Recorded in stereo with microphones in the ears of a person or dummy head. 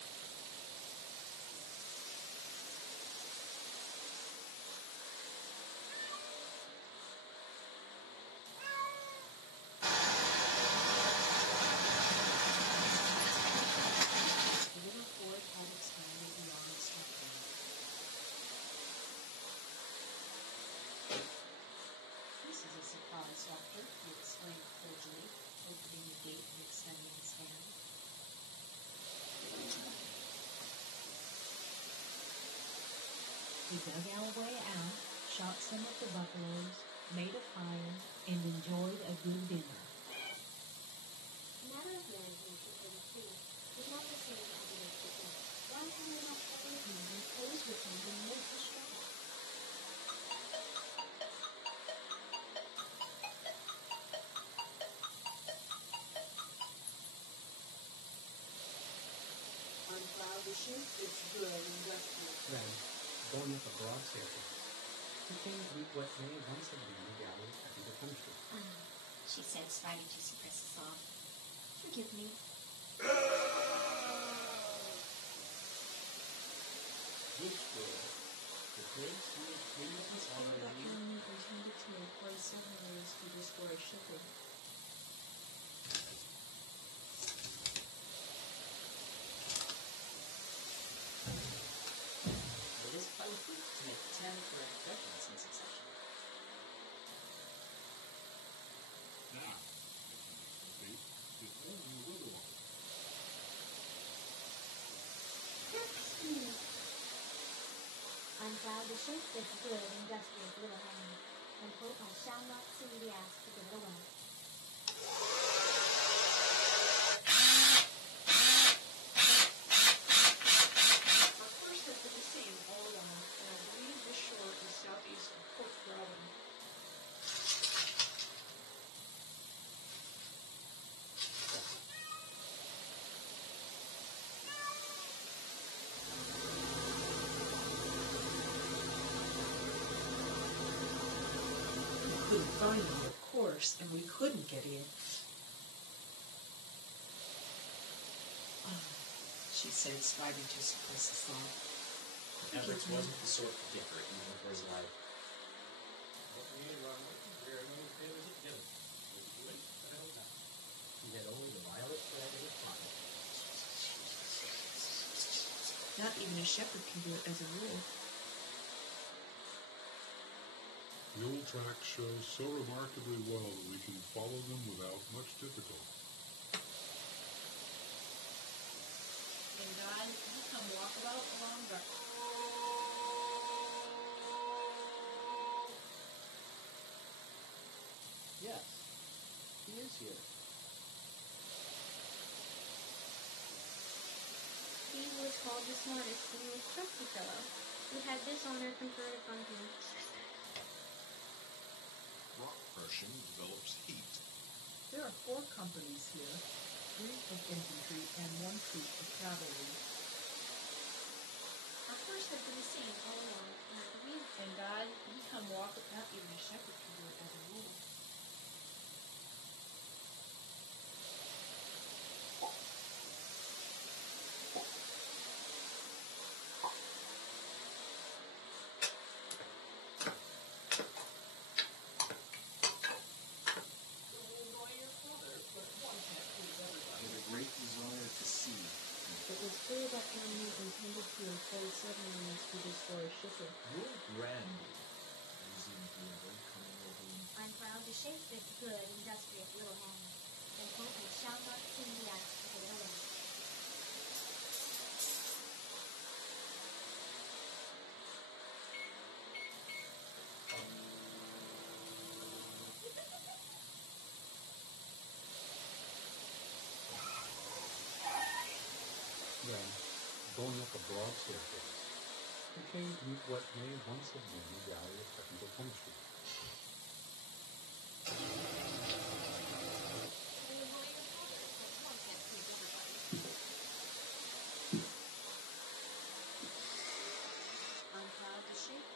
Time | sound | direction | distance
5.9 | a cat meowing | 45° right (ahead or behind) | 0.6 m
9.8 | crushing | 15° right (ahead or behind) | 1.6 m
14.7 | a woman speaking | 85° left | 0.5 m
21.1 | a pop | 55° left (ahead or behind) | 0.7 m
22.4 | a woman speaking | 25° right (ahead or behind) | 1.5 m
29.3 | a drawer | 60° left (ahead or behind) | 0.7 m
33.7 | a woman speaking | 25° right (ahead or behind) | 0.6 m
40.1 | a cat meowing | 25° left (ahead or behind) | 0.9 m
41.6 | a woman speaking | 60° left (ahead or behind) | 1.2 m
45.7 | a woman speaking | 55° left (ahead or behind) | 1.5 m
50.1 | a ringtone | 40° left (ahead or behind) | 1.1 m
56.9 | keys jangling | 50° left (ahead or behind) | 1.6 m
59.9 | a woman speaking | 30° left (ahead or behind) | 1.2 m
62.5 | a man speaking | 35° right (ahead or behind) | 0.8 m
68.5 | a woman speaking | 45° right (ahead or behind) | 0.9 m
73.0 | a shout | 10° left (ahead or behind) | 1.1 m
77.3 | a man speaking | 15° right (ahead or behind) | 0.8 m
80.0 | a woman speaking | 65° left (ahead or behind) | 1.1 m
85.8 | a man speaking | 70° left (ahead or behind) | 0.9 m
91.2 | a thud | 20° left (ahead or behind) | 1.4 m
92.8 | a man speaking | 50° left (ahead or behind) | 1.1 m
99.3 | a man speaking | 45° left (ahead or behind) | 1.7 m
105.6 | a child speaking | 40° right (ahead or behind) | 1.5 m
108.4 | a woman speaking | 5° right (ahead or behind) | 0.6 m
114.9 | a hair dryer | 85° left | 0.6 m
117.3 | a drill | 5° right (ahead or behind) | 0.8 m
121.4 | a woman speaking | 40° left (ahead or behind) | 1.3 m
127.2 | crumpling | 55° left (ahead or behind) | 1.3 m
131.9 | a cat meowing | 35° left (ahead or behind) | 1.1 m
135.9 | a rattle | 30° left (ahead or behind) | 1.3 m
142.1 | a woman speaking | 70° right (ahead or behind) | 1.0 m
144.9 | tearing paper | 45° left (ahead or behind) | 1.3 m
148.6 | a woman speaking | 25° left (ahead or behind) | 0.9 m
152.4 | a man speaking | 65° left (ahead or behind) | 1.1 m
156.3 | a man speaking | 45° right (ahead or behind) | 1.6 m
161.0 | a man speaking | 40° left (ahead or behind) | 0.7 m
163.3 | whispering | 50° left (ahead or behind) | 1.4 m
166.0 | a woman speaking | 40° left (ahead or behind) | 0.6 m
171.1 | a man speaking | 30° left (ahead or behind) | 0.5 m
176.5 | chopping | 30° left (ahead or behind) | 0.6 m
179.6 | a woman speaking | 60° right (ahead or behind) | 0.9 m
181.9 | singing | 25° right (ahead or behind) | 1.2 m
188.4 | a man speaking | 5° right (ahead or behind) | 0.7 m
194.9 | a woman speaking | 10° left (ahead or behind) | 0.7 m
199.8 | whispering | 55° left (ahead or behind) | 1.6 m
202.4 | a man speaking | 80° left | 0.5 m
204.9 | a woman speaking | 15° left (ahead or behind) | 0.6 m
211.9 | a woman speaking | 45° left (ahead or behind) | 0.9 m
214.4 | a woman speaking | 15° left (ahead or behind) | 0.9 m
215.9 | a woman speaking | 5° right (ahead or behind) | 1.3 m
222.4 | a pop | 50° right (ahead or behind) | 1.7 m
228.8 | chopping | 45° left (ahead or behind) | 0.6 m
234.1 | a woman speaking | 30° left (ahead or behind) | 1.5 m
236.9 | a man speaking | 50° left (ahead or behind) | 1.4 m
239.3 | a woman speaking | 25° left (ahead or behind) | 0.6 m
243.6 | a man speaking | 15° left (ahead or behind) | 0.7 m
247.4 | a woman speaking | 10° right (ahead or behind) | 0.9 m
254.1 | a dropped coin | 20° right (ahead or behind) | 1.0 m
258.7 | a microwave | 60° left (ahead or behind) | 0.7 m
262.8 | a giggle | 50° right (ahead or behind) | 1.6 m
266.9 | a squeak | 10° right (ahead or behind) | 0.7 m
269.4 | a man speaking | 30° left (ahead or behind) | 0.7 m
276.2 | breathing | 65° right (ahead or behind) | 0.9 m
278.1 | frying | 50° right (ahead or behind) | 1.6 m
280.4 | a woman speaking | 65° left (ahead or behind) | 0.6 m
283.1 | footsteps | 10° right (ahead or behind) | 1.6 m
286.5 | a blender | 50° left (ahead or behind) | 1.0 m
287.9 | a woman speaking | 70° left (ahead or behind) | 0.9 m